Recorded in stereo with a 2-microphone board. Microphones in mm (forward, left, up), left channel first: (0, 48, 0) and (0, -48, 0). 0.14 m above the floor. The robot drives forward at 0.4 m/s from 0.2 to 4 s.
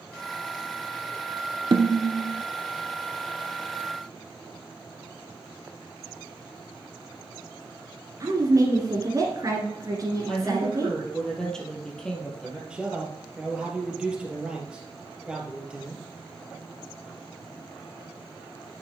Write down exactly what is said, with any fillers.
Made me think of it, cried Virginia excitedly. I heard what eventually became of her. Shut up. I will have you reduced to the ranks, growled the lieutenant.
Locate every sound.
1.7 s a snare drum: 55° right (ahead or behind), 0.6 m
8.2 s a woman speaking: 40° right (ahead or behind), 1.6 m
10.3 s a woman speaking: 5° left (ahead or behind), 3 m
12.7 s a man speaking: 10° right (ahead or behind), 2.5 m